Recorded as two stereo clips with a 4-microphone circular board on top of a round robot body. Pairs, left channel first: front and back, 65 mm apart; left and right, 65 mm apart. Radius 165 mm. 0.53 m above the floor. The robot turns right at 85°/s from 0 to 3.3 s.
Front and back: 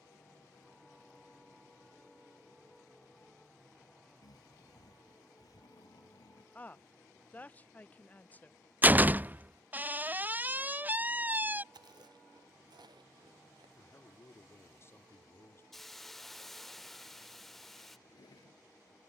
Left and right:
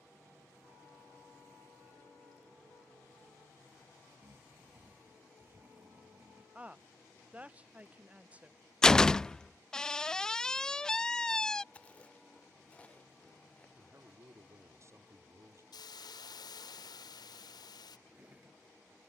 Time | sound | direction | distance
4.2 | snoring | 30° right | ?
6.5 | a woman speaking | 40° right | ?
8.8 | a door slam | 155° left | ?
11.7 | chewing | 160° left | ?
13.8 | a man speaking | 50° right | ?
15.7 | a hiss | 85° left | ?
18.1 | a drawer | 25° right | ?